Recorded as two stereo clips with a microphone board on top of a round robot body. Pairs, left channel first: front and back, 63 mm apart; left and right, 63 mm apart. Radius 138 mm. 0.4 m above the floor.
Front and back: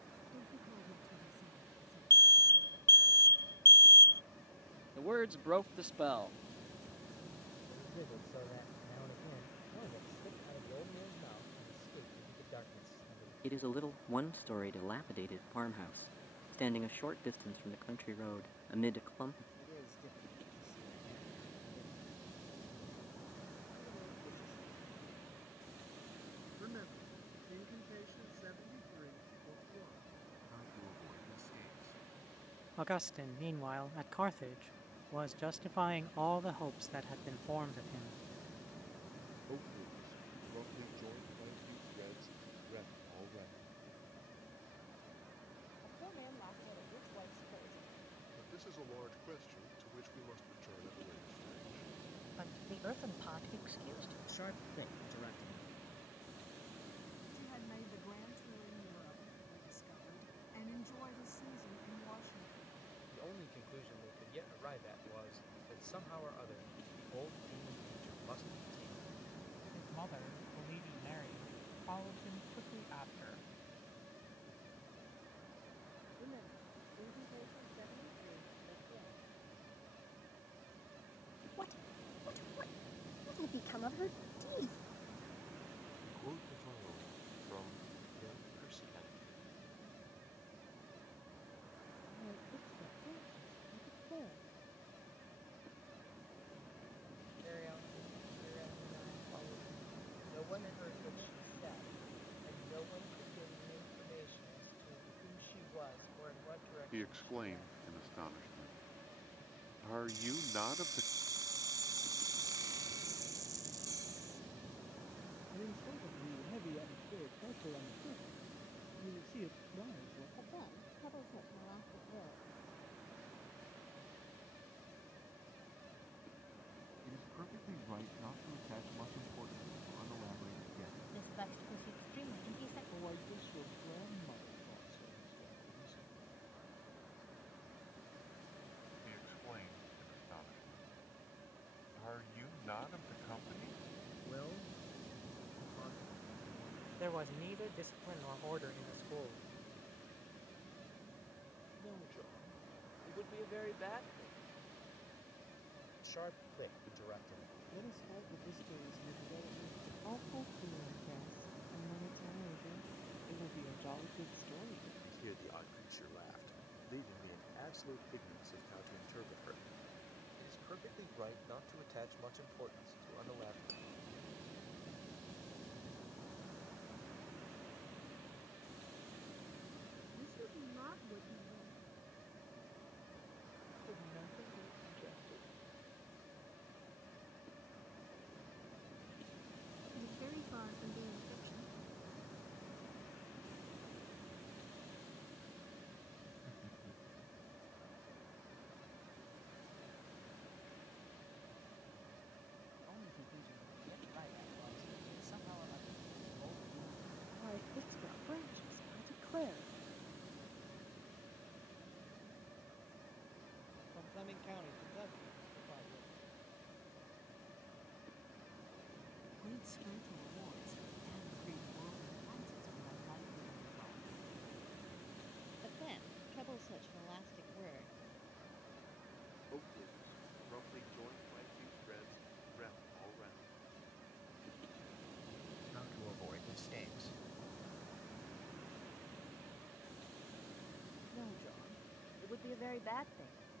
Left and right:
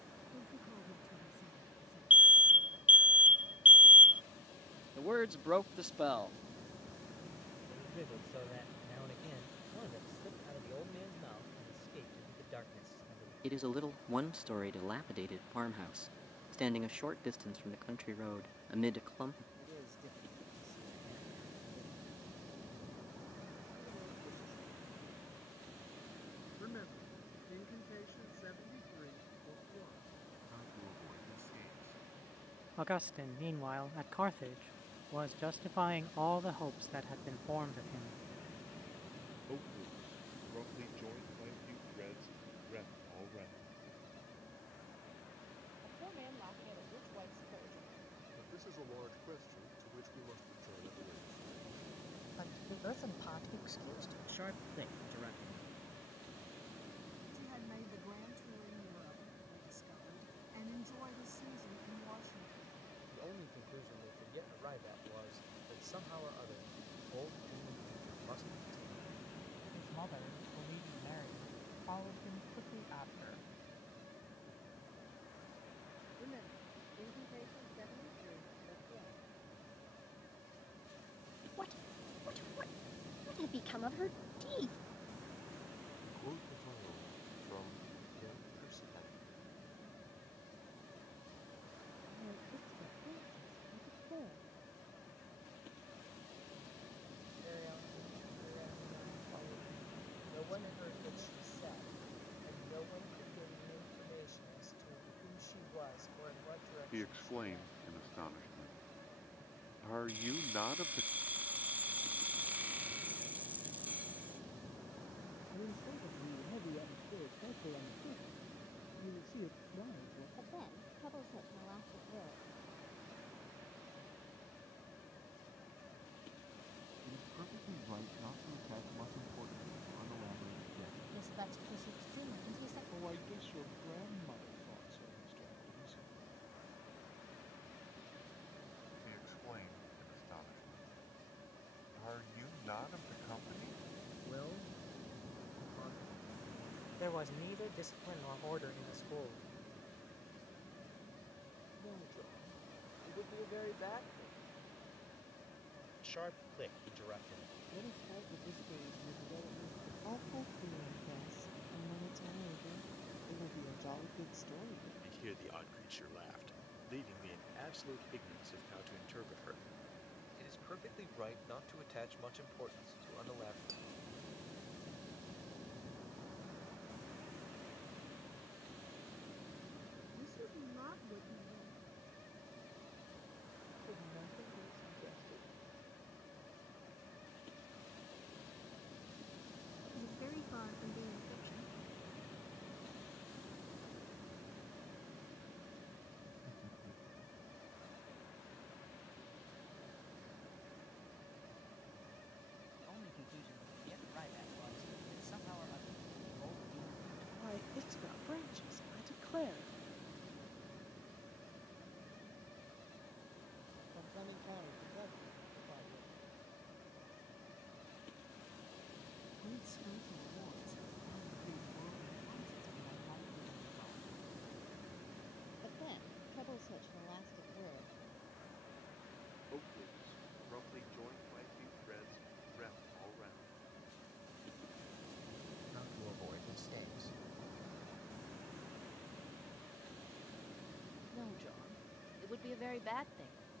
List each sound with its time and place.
0.3 s a woman speaking: 170° right
2.1 s an alarm: 25° right
5.0 s a man speaking: 145° right
7.7 s a man speaking: straight ahead
13.4 s a man speaking: 25° right
19.6 s a man speaking: 45° right
26.6 s a woman speaking: 140° left
30.5 s a man speaking: 140° right
32.8 s a man speaking: 115° right
39.5 s a man speaking: 160° right
45.8 s a woman speaking: 35° right
48.4 s a man speaking: 95° right
52.4 s a woman speaking: 115° left
54.2 s a man speaking: 35° right
57.3 s a woman speaking: 45° right
63.1 s a man speaking: 75° right
69.7 s a woman speaking: 60° left
76.2 s a woman speaking: 175° right
81.6 s a woman speaking: 20° left
86.0 s a man speaking: 95° left
92.1 s a woman speaking: 75° right
97.4 s a woman speaking: 110° right
100.3 s a woman speaking: 60° left
106.9 s a man speaking: 110° left
110.1 s keys jangling: 155° right
115.5 s a man speaking: 80° left
120.4 s a woman speaking: 10° left
127.0 s a man speaking: 115° right
131.1 s a woman speaking: 65° right
132.9 s a woman speaking: straight ahead
139.1 s a man speaking: 55° left
144.2 s a man speaking: 55° left
147.0 s a man speaking: 125° left
151.8 s a woman speaking: 80° left
156.0 s a man speaking: 15° left
157.7 s a man speaking: 35° left
160.0 s a woman speaking: 60° left
165.0 s a man speaking: straight ahead
170.4 s a man speaking: 175° left
173.7 s tapping: 130° right
180.2 s a woman speaking: 125° right
183.8 s a woman speaking: 120° right
189.9 s a woman speaking: 140° left
196.2 s laughter: 90° right
202.8 s a man speaking: 170° left
207.3 s a woman speaking: 165° right
213.9 s a man speaking: 85° right
219.4 s a woman speaking: 80° left
225.6 s a woman speaking: 85° left
229.5 s a man speaking: 40° left
235.7 s a man speaking: 85° right
241.1 s a woman speaking: 5° left